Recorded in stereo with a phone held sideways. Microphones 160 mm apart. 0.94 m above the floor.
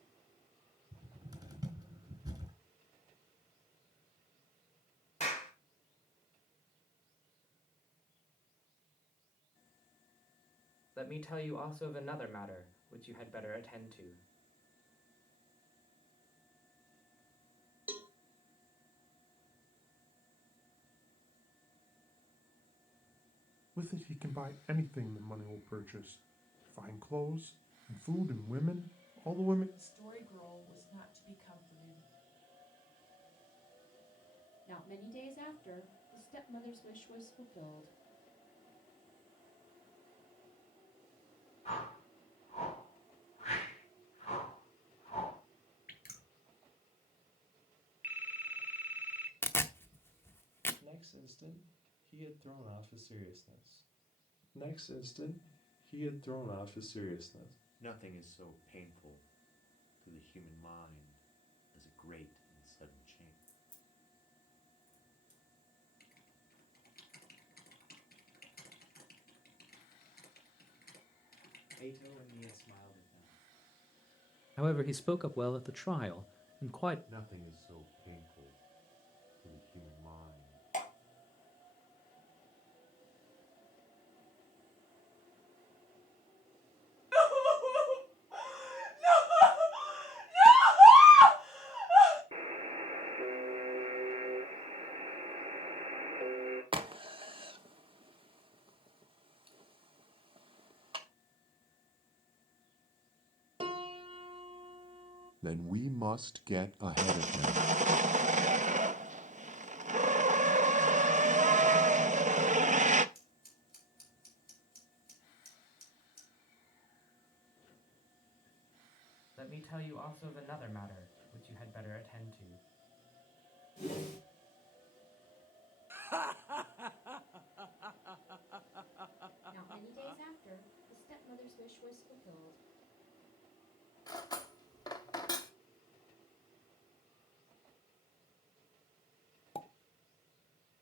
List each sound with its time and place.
0.9 s a cupboard door: 25° right (ahead or behind), 3 m
5.2 s a clap: 45° left (ahead or behind), 3 m
11.0 s a man speaking: 10° left (ahead or behind), 3 m
17.9 s a cowbell: 10° right (ahead or behind), 0.6 m
23.8 s a man speaking: 10° right (ahead or behind), 1.0 m
29.8 s a woman speaking: 40° left (ahead or behind), 5 m
34.7 s a woman speaking: 55° left (ahead or behind), 3 m
41.6 s a whoosh: 40° left (ahead or behind), 5.5 m
45.9 s dripping: 70° left (ahead or behind), 2.0 m
48.0 s a phone ringing: 10° right (ahead or behind), 1.4 m
49.4 s tearing paper: 15° left (ahead or behind), 0.8 m
50.8 s a man speaking: 35° right (ahead or behind), 1.7 m
54.5 s a man speaking: 30° left (ahead or behind), 2.5 m
57.8 s a man speaking: 50° left (ahead or behind), 2 m
63.4 s a crack: 50° left (ahead or behind), 4.5 m
66.0 s writing: 75° left (ahead or behind), 3 m
71.8 s a man speaking: 70° left (ahead or behind), 1.8 m
74.6 s a man speaking: centre (ahead or behind), 0.6 m
77.1 s a man speaking: 30° right (ahead or behind), 1.7 m
80.7 s dripping: 50° left (ahead or behind), 1.9 m
87.1 s a scream: centre (ahead or behind), 0.9 m
92.3 s a buzzer: 40° right (ahead or behind), 2.5 m
96.7 s a crack: 35° right (ahead or behind), 1.0 m
103.6 s a piano: 35° right (ahead or behind), 0.5 m
105.4 s a man speaking: 30° right (ahead or behind), 0.6 m
107.0 s sawing: 50° right (ahead or behind), 0.5 m
113.2 s scissors: 65° left (ahead or behind), 4 m
119.4 s a man speaking: 10° left (ahead or behind), 3.5 m
123.8 s a whoosh: 50° left (ahead or behind), 4.5 m
125.9 s laughter: 15° right (ahead or behind), 0.5 m
129.5 s a woman speaking: 75° left (ahead or behind), 3.5 m
134.1 s cutlery clinking: 25° left (ahead or behind), 1.0 m
139.6 s a pop: 35° left (ahead or behind), 0.8 m